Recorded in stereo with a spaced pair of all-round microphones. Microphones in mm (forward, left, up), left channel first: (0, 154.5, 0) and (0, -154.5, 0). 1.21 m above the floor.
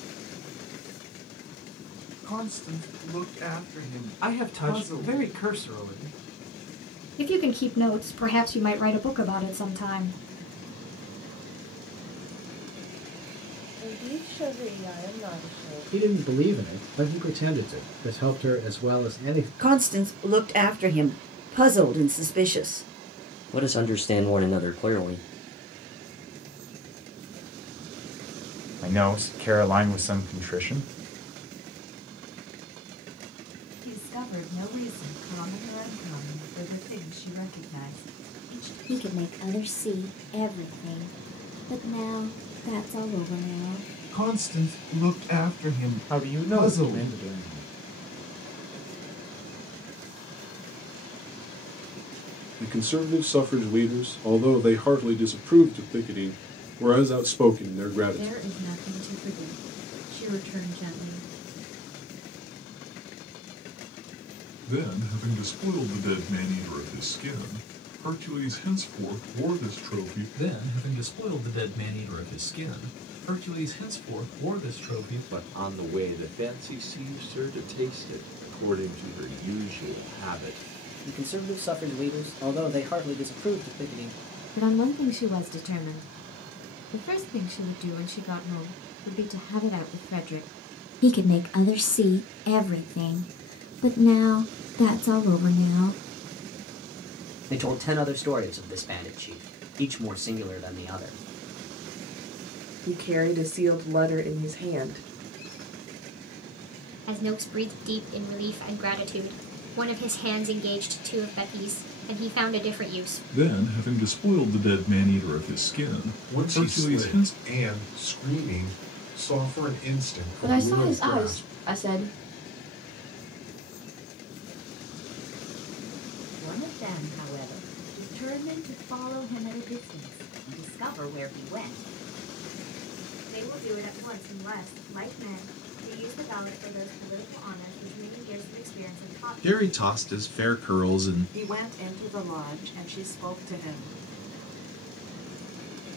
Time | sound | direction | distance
2.2 | a woman speaking | 10° left (ahead or behind) | 1.2 m
4.2 | a man speaking | 75° left (ahead or behind) | 1.0 m
7.2 | a woman speaking | 50° left (ahead or behind) | 0.8 m
13.8 | a woman speaking | 5° right (ahead or behind) | 0.8 m
15.9 | a man speaking | 40° right (ahead or behind) | 0.5 m
19.6 | a woman speaking | 25° right (ahead or behind) | 0.6 m
23.5 | a man speaking | 20° left (ahead or behind) | 0.5 m
28.8 | a man speaking | 5° right (ahead or behind) | 0.7 m
33.8 | a woman speaking | 75° left (ahead or behind) | 1.3 m
38.9 | a woman speaking | 20° left (ahead or behind) | 0.6 m
44.1 | a woman speaking | 80° left | 1.4 m
46.1 | a man speaking | 5° left (ahead or behind) | 0.7 m
52.6 | a man speaking | 5° right (ahead or behind) | 0.9 m
58.2 | a woman speaking | 45° right (ahead or behind) | 1.1 m
64.7 | a man speaking | 30° right (ahead or behind) | 1.4 m
70.3 | a man speaking | 70° left (ahead or behind) | 1.4 m
75.3 | a man speaking | 55° right (ahead or behind) | 0.7 m
81.0 | a man speaking | 5° right (ahead or behind) | 0.7 m
84.6 | a woman speaking | 60° left (ahead or behind) | 0.7 m
91.0 | a woman speaking | 50° left (ahead or behind) | 0.6 m
97.5 | a man speaking | 10° right (ahead or behind) | 0.9 m
102.9 | a woman speaking | 30° right (ahead or behind) | 0.8 m
107.1 | a woman speaking | 50° right (ahead or behind) | 0.7 m
113.3 | a man speaking | 25° left (ahead or behind) | 1.1 m
116.3 | a man speaking | 60° left (ahead or behind) | 1.1 m
120.4 | a woman speaking | 15° right (ahead or behind) | 1.3 m
126.4 | a woman speaking | 70° left (ahead or behind) | 1.0 m
133.3 | a woman speaking | 70° left (ahead or behind) | 1.3 m
139.4 | a man speaking | 50° left (ahead or behind) | 0.7 m
141.3 | a woman speaking | 55° right (ahead or behind) | 1.3 m